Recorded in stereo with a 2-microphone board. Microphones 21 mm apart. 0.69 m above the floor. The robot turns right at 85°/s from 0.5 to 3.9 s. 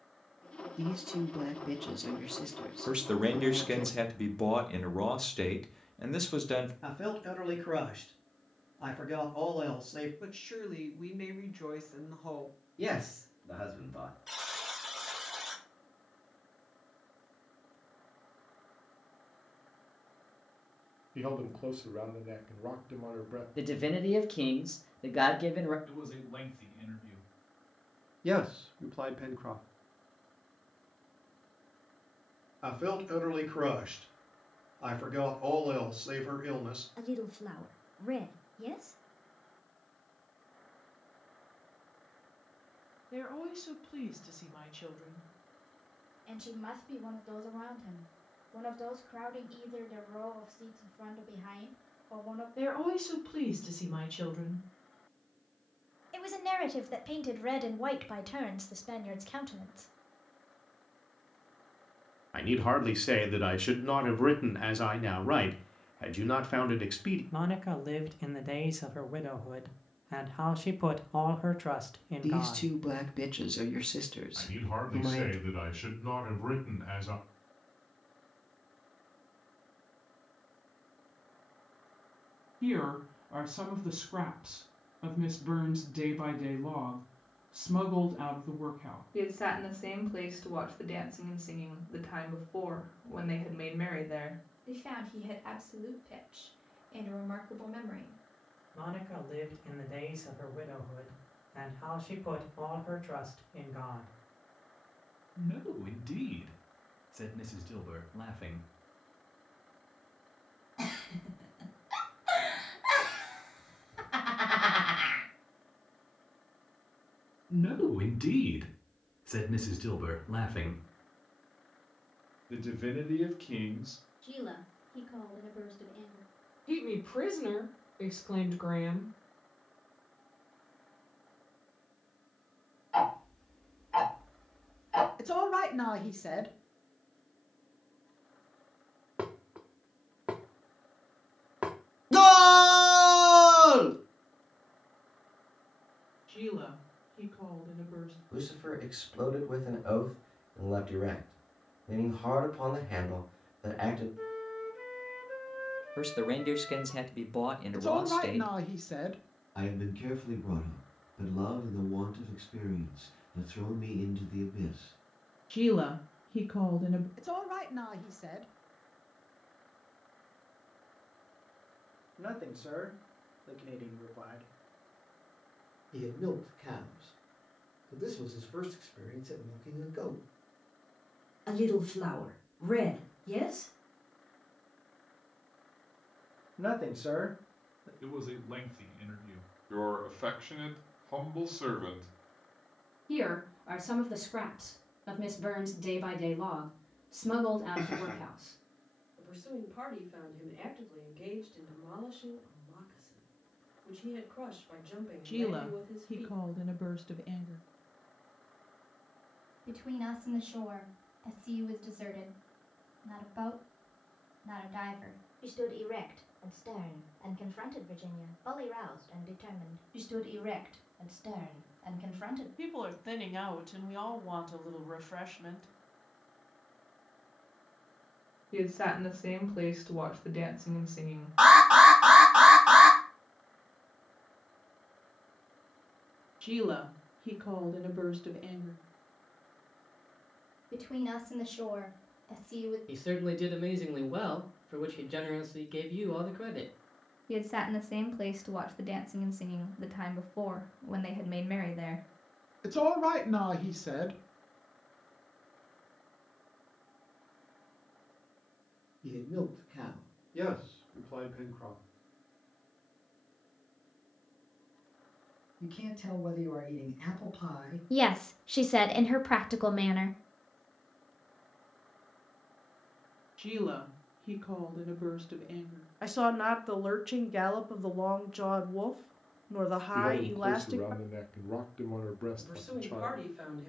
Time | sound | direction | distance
0.8 | a man speaking | 30° right (ahead or behind) | 0.6 m
2.9 | a man speaking | 65° right | 0.9 m
6.8 | a man speaking | 25° left (ahead or behind) | 0.9 m
10.2 | a woman speaking | 30° left (ahead or behind) | 1.3 m
12.8 | a man speaking | 5° right (ahead or behind) | 1.8 m
14.3 | a buzzer | 10° right (ahead or behind) | 1.5 m
21.1 | a man speaking | 60° right (ahead or behind) | 1.2 m
23.6 | a man speaking | 25° left (ahead or behind) | 0.8 m
25.9 | a man speaking | 50° left (ahead or behind) | 2.5 m
28.2 | a man speaking | 50° right (ahead or behind) | 0.6 m
32.6 | a man speaking | 55° right (ahead or behind) | 1.7 m
37.0 | a woman speaking | 15° right (ahead or behind) | 0.7 m
43.1 | a woman speaking | 25° left (ahead or behind) | 1.1 m
46.3 | a woman speaking | 35° right (ahead or behind) | 2.0 m
52.6 | a woman speaking | 45° left (ahead or behind) | 1.9 m
56.1 | a woman speaking | 5° left (ahead or behind) | 0.8 m
62.3 | a man speaking | 35° left (ahead or behind) | 0.7 m
67.3 | a man speaking | 5° left (ahead or behind) | 0.6 m
72.2 | a man speaking | 40° left (ahead or behind) | 0.7 m
74.3 | a man speaking | 40° left (ahead or behind) | 2.5 m
82.6 | a woman speaking | 50° right (ahead or behind) | 1.1 m
89.1 | a woman speaking | 65° left (ahead or behind) | 1.8 m
94.7 | a woman speaking | 40° right (ahead or behind) | 1.2 m
98.7 | a man speaking | 40° left (ahead or behind) | 2.5 m
105.4 | a man speaking | centre (ahead or behind) | 0.8 m
110.8 | a giggle | centre (ahead or behind) | 2 m
117.5 | a man speaking | 50° left (ahead or behind) | 1.6 m
122.5 | a man speaking | 5° right (ahead or behind) | 1.3 m
124.2 | a woman speaking | 60° left (ahead or behind) | 1.4 m
126.7 | a woman speaking | 75° left (ahead or behind) | 1.7 m
132.9 | ticking | 40° left (ahead or behind) | 2 m
135.2 | a woman speaking | 30° left (ahead or behind) | 0.9 m
139.2 | dishes clattering | 60° right (ahead or behind) | 0.6 m
142.1 | a shout | 15° right (ahead or behind) | 0.6 m
146.3 | a woman speaking | 15° left (ahead or behind) | 1.9 m
148.3 | a man speaking | 40° right (ahead or behind) | 2.5 m
154.2 | a flute | 20° right (ahead or behind) | 0.8 m
156.0 | a man speaking | 15° left (ahead or behind) | 0.6 m
157.7 | a woman speaking | 20° left (ahead or behind) | 0.6 m
159.6 | a man speaking | 70° left (ahead or behind) | 1.9 m
165.5 | a woman speaking | 25° left (ahead or behind) | 0.6 m
167.2 | a woman speaking | 15° right (ahead or behind) | 0.6 m
172.2 | a man speaking | 50° right (ahead or behind) | 1.2 m
175.9 | a man speaking | 20° right (ahead or behind) | 2 m
181.5 | a woman speaking | 35° left (ahead or behind) | 1.8 m
186.6 | a man speaking | 25° right (ahead or behind) | 1.0 m
188.0 | a man speaking | 55° right (ahead or behind) | 1.9 m
189.7 | a man speaking | 45° right (ahead or behind) | 1.4 m
193.1 | a woman speaking | 15° right (ahead or behind) | 1.8 m
197.8 | laughter | 50° left (ahead or behind) | 0.8 m
199.2 | a woman speaking | 40° right (ahead or behind) | 2.5 m
205.2 | a woman speaking | 15° left (ahead or behind) | 0.6 m
209.7 | a woman speaking | 65° right (ahead or behind) | 2 m
215.4 | a woman speaking | 75° left (ahead or behind) | 1.6 m
219.9 | a woman speaking | 55° right (ahead or behind) | 1.6 m
222.6 | a woman speaking | 10° left (ahead or behind) | 0.9 m
228.5 | a woman speaking | 50° left (ahead or behind) | 1.5 m
231.4 | an alarm | 60° right (ahead or behind) | 2 m
236.4 | a woman speaking | 50° right (ahead or behind) | 0.9 m
240.7 | a woman speaking | 20° left (ahead or behind) | 1.6 m
242.9 | a man speaking | centre (ahead or behind) | 0.9 m
247.3 | a woman speaking | centre (ahead or behind) | 0.7 m
252.6 | a woman speaking | centre (ahead or behind) | 0.8 m
259.0 | a man speaking | 35° right (ahead or behind) | 1.6 m
260.3 | a man speaking | 70° left (ahead or behind) | 1.4 m
265.6 | a man speaking | 45° left (ahead or behind) | 3 m
267.9 | a woman speaking | 25° left (ahead or behind) | 0.5 m
273.4 | a woman speaking | 40° right (ahead or behind) | 0.9 m
276.0 | a woman speaking | 15° right (ahead or behind) | 0.6 m
279.9 | a man speaking | 45° left (ahead or behind) | 0.7 m
282.4 | a woman speaking | 30° right (ahead or behind) | 2.5 m